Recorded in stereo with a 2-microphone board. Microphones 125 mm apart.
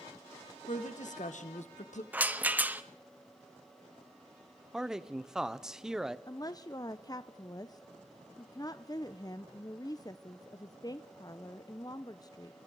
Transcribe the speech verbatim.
Further discussion was precluded. Heart-aching thoughts here I... Unless you are a capitalist, you cannot visit him in the recesses of his bank parlor in Lombard Street.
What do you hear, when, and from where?
0.7 s a woman speaking: 85° left, 2 m; by 2.0 s 70° left (ahead or behind), 1.0 m
2.1 s a rattle: 15° right (ahead or behind), 0.9 m
4.7 s a man speaking: 5° right (ahead or behind), 0.9 m
6.3 s a woman speaking: 30° left (ahead or behind), 0.5 m